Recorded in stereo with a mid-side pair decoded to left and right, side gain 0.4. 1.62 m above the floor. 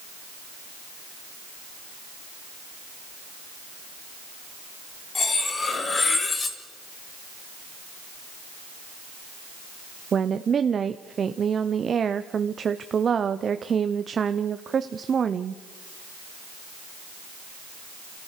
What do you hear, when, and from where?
5.2 s cutlery clinking: 45° left, 2.5 m
10.1 s a woman speaking: 50° right, 0.8 m